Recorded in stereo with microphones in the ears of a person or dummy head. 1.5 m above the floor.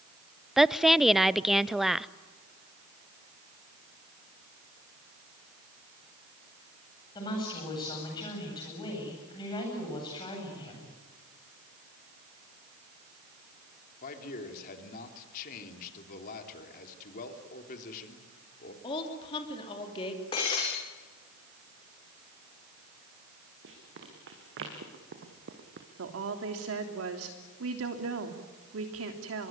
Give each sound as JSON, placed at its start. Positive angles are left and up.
{"t": 0.6, "sound": "a woman speaking", "side_deg": -5, "distance_m": 0.5}
{"t": 7.2, "sound": "a woman speaking", "side_deg": 20, "distance_m": 8.5}
{"t": 14.0, "sound": "a man speaking", "side_deg": 45, "distance_m": 3.0}
{"t": 18.8, "sound": "a woman speaking", "side_deg": 25, "distance_m": 3.5}
{"t": 20.3, "sound": "breaking glass", "side_deg": 20, "distance_m": 7.0}
{"t": 23.6, "sound": "running footsteps", "side_deg": -70, "distance_m": 5.0}
{"t": 26.0, "sound": "a woman speaking", "side_deg": -85, "distance_m": 3.0}